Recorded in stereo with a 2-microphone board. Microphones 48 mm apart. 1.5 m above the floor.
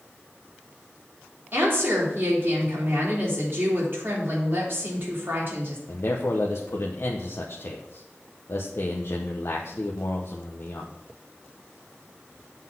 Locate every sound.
1.5 s a woman speaking: 50° right (ahead or behind), 3 m
5.9 s a man speaking: 60° left (ahead or behind), 0.8 m